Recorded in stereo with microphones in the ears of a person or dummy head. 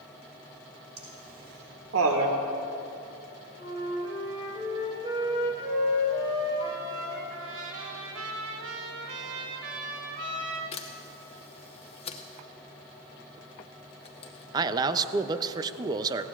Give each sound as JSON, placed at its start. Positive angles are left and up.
{"t": 1.0, "sound": "laughter", "side_deg": -30, "distance_m": 2.0}
{"t": 3.5, "sound": "a flute", "side_deg": -30, "distance_m": 4.5}
{"t": 7.3, "sound": "a trumpet", "side_deg": -65, "distance_m": 1.7}
{"t": 10.7, "sound": "a camera shutter", "side_deg": 30, "distance_m": 0.9}
{"t": 14.5, "sound": "a man speaking", "side_deg": -25, "distance_m": 0.5}